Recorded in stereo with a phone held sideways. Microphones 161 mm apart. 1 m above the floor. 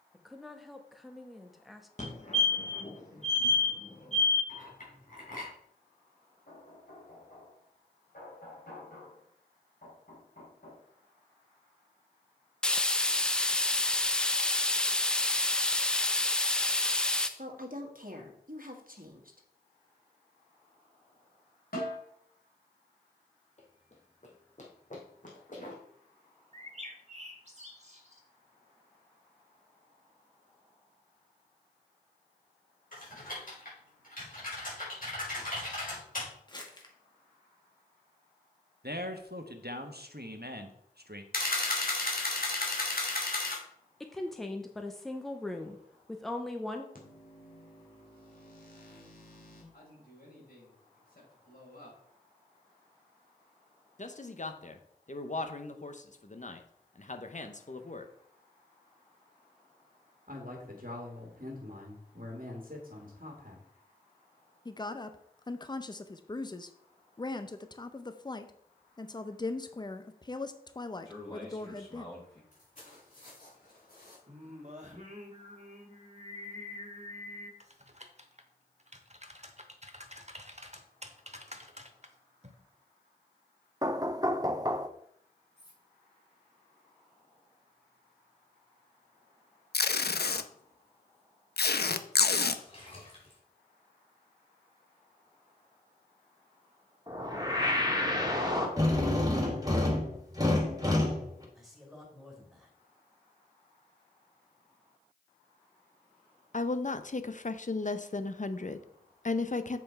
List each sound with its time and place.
0.1 s a woman speaking: centre (ahead or behind), 0.9 m
2.0 s a fire alarm: 45° left (ahead or behind), 2 m
4.5 s a clink: 60° left (ahead or behind), 4 m
6.5 s knocking: 65° left (ahead or behind), 3.5 m
12.6 s frying: 5° left (ahead or behind), 0.5 m
17.4 s a woman speaking: 60° right (ahead or behind), 1.6 m
21.7 s a snare drum: 75° left (ahead or behind), 3.5 m
23.6 s running footsteps: 45° left (ahead or behind), 1.9 m; by 25.8 s 55° left (ahead or behind), 3.5 m
26.5 s a bird: 45° right (ahead or behind), 1.3 m
32.9 s typing on a keyboard: 60° left (ahead or behind), 4.5 m
36.5 s crumpling: 25° left (ahead or behind), 1.5 m
38.8 s a man speaking: 80° right, 1.0 m
41.3 s a camera shutter: 65° left (ahead or behind), 2 m
44.0 s a woman speaking: centre (ahead or behind), 0.7 m
47.0 s a microwave: 60° left (ahead or behind), 1.9 m
49.7 s a man speaking: 65° left (ahead or behind), 5 m
54.0 s a man speaking: 50° left (ahead or behind), 0.9 m
60.3 s a man speaking: 60° right (ahead or behind), 1.5 m
64.7 s a woman speaking: 25° left (ahead or behind), 0.5 m
71.0 s a man speaking: 25° left (ahead or behind), 1.9 m
72.5 s footsteps: 55° left (ahead or behind), 5.5 m; by 74.2 s 70° left (ahead or behind), 5 m
74.3 s singing: 45° right (ahead or behind), 1.5 m
77.6 s typing on a keyboard: 45° right (ahead or behind), 0.8 m
83.8 s knocking: 25° right (ahead or behind), 0.5 m
85.6 s cutlery clinking: 75° left (ahead or behind), 4.5 m
89.7 s tape being pulled: 85° left, 0.5 m
92.7 s a splash: 40° left (ahead or behind), 4 m
97.1 s a whoosh: 25° right (ahead or behind), 1.6 m
98.8 s a drill: 25° right (ahead or behind), 1.6 m
101.5 s a man speaking: centre (ahead or behind), 3.5 m
106.5 s a woman speaking: 50° left (ahead or behind), 0.6 m